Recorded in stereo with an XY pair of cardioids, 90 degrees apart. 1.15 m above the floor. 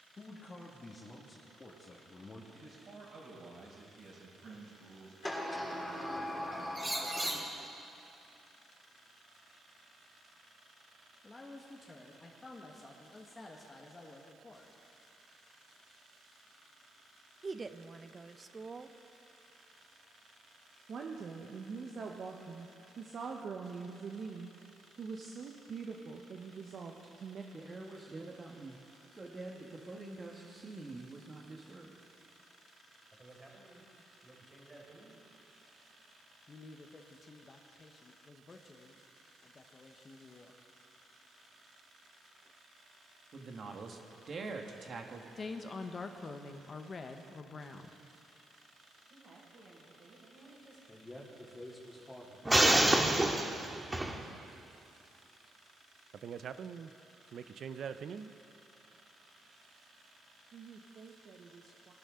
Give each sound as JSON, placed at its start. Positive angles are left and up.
{"t": 0.2, "sound": "a man speaking", "azimuth_deg": 35, "distance_m": 2.0}
{"t": 2.5, "sound": "a man speaking", "azimuth_deg": -55, "distance_m": 5.5}
{"t": 5.2, "sound": "a sliding door", "azimuth_deg": 20, "distance_m": 3.0}
{"t": 6.8, "sound": "a bird", "azimuth_deg": -10, "distance_m": 1.8}
{"t": 11.2, "sound": "a man speaking", "azimuth_deg": 30, "distance_m": 1.4}
{"t": 17.4, "sound": "a woman speaking", "azimuth_deg": -25, "distance_m": 0.7}
{"t": 20.9, "sound": "a woman speaking", "azimuth_deg": -50, "distance_m": 1.0}
{"t": 27.5, "sound": "a man speaking", "azimuth_deg": -25, "distance_m": 1.5}
{"t": 33.1, "sound": "a man speaking", "azimuth_deg": -15, "distance_m": 4.0}
{"t": 36.5, "sound": "a man speaking", "azimuth_deg": 40, "distance_m": 1.1}
{"t": 43.3, "sound": "a man speaking", "azimuth_deg": -45, "distance_m": 1.7}
{"t": 45.4, "sound": "a woman speaking", "azimuth_deg": 45, "distance_m": 1.0}
{"t": 49.1, "sound": "a woman speaking", "azimuth_deg": -50, "distance_m": 5.5}
{"t": 50.9, "sound": "a man speaking", "azimuth_deg": 20, "distance_m": 3.0}
{"t": 52.5, "sound": "breaking glass", "azimuth_deg": -10, "distance_m": 1.4}
{"t": 56.1, "sound": "a man speaking", "azimuth_deg": -60, "distance_m": 0.6}
{"t": 60.5, "sound": "a woman speaking", "azimuth_deg": -55, "distance_m": 1.0}